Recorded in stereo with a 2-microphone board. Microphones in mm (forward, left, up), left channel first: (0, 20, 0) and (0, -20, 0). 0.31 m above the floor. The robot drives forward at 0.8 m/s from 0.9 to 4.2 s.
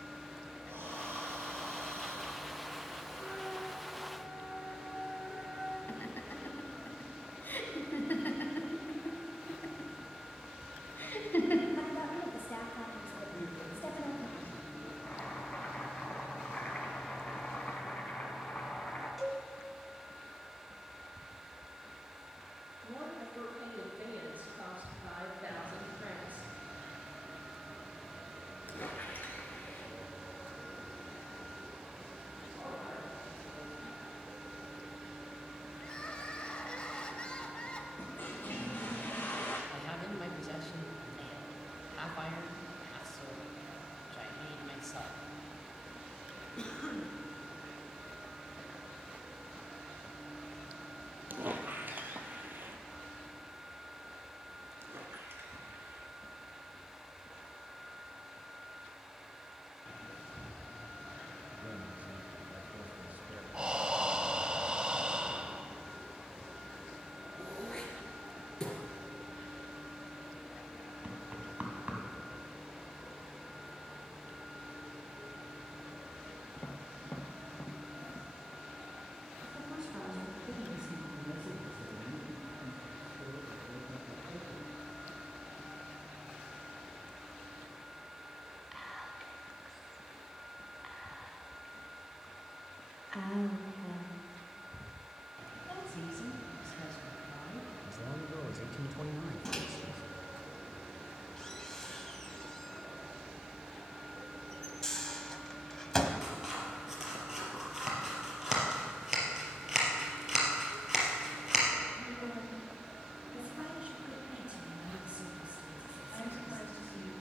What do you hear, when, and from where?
0.7 s breathing: 75° right (ahead or behind), 2.5 m; by 2.7 s 70° right (ahead or behind), 2.5 m
3.2 s a flute: centre (ahead or behind), 1.2 m
5.9 s laughter: 50° left (ahead or behind), 1.9 m
11.8 s a woman speaking: 45° left (ahead or behind), 1.8 m
13.3 s a man speaking: 45° left (ahead or behind), 4 m
15.0 s chopping: 30° left (ahead or behind), 3 m
19.2 s a cowbell: 5° right (ahead or behind), 2.5 m
22.8 s a woman speaking: 45° right (ahead or behind), 5 m
28.7 s a squeak: 45° left (ahead or behind), 2.0 m
32.5 s a man speaking: 40° right (ahead or behind), 6.5 m
35.8 s crying: 25° left (ahead or behind), 1.3 m
38.0 s a toilet flushing: 45° left (ahead or behind), 4 m
39.7 s a man speaking: 5° left (ahead or behind), 1.8 m
46.6 s a cough: 20° left (ahead or behind), 3 m
51.3 s a squeak: 50° right (ahead or behind), 1.3 m
54.8 s a squeak: 75° right (ahead or behind), 2.0 m
61.5 s a man speaking: 40° right (ahead or behind), 1.2 m
63.5 s breathing: 20° right (ahead or behind), 0.6 m
67.4 s throat clearing: 15° left (ahead or behind), 3 m
71.0 s knocking: 35° right (ahead or behind), 2.0 m
76.6 s tapping: 50° left (ahead or behind), 1.0 m
79.4 s a woman speaking: 15° right (ahead or behind), 4 m
81.2 s a man speaking: 60° right (ahead or behind), 3 m
88.7 s whispering: 5° right (ahead or behind), 1.4 m
95.7 s a woman speaking: 15° left (ahead or behind), 2 m
97.8 s a man speaking: 5° right (ahead or behind), 0.9 m
99.5 s a microwave: 15° left (ahead or behind), 1.3 m
106.2 s scissors: 10° right (ahead or behind), 3.5 m
112.0 s a woman speaking: 25° right (ahead or behind), 3.5 m
116.1 s a woman speaking: 50° left (ahead or behind), 2.5 m